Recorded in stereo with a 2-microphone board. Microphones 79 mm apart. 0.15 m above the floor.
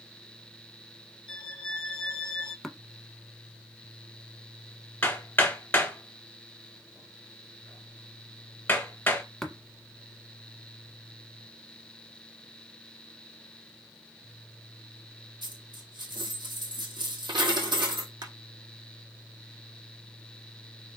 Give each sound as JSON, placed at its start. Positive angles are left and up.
{"t": 1.3, "sound": "a violin", "side_deg": 85, "distance_m": 0.9}
{"t": 2.6, "sound": "tapping", "side_deg": 0, "distance_m": 0.6}
{"t": 5.0, "sound": "hammering", "side_deg": 25, "distance_m": 1.5}
{"t": 9.4, "sound": "tapping", "side_deg": 0, "distance_m": 1.2}
{"t": 15.4, "sound": "a dropped coin", "side_deg": -75, "distance_m": 1.4}
{"t": 18.2, "sound": "crushing", "side_deg": -55, "distance_m": 1.0}